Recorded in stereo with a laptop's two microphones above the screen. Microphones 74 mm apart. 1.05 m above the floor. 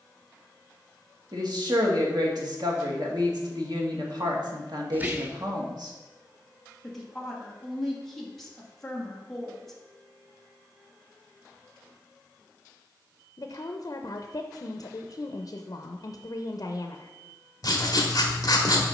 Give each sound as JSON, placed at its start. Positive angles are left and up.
{"t": 1.3, "sound": "a woman speaking", "side_deg": -65, "distance_m": 1.6}
{"t": 4.9, "sound": "whispering", "side_deg": -25, "distance_m": 0.7}
{"t": 6.8, "sound": "a woman speaking", "side_deg": 5, "distance_m": 1.2}
{"t": 13.4, "sound": "a woman speaking", "side_deg": 50, "distance_m": 0.6}
{"t": 17.6, "sound": "writing", "side_deg": 55, "distance_m": 1.0}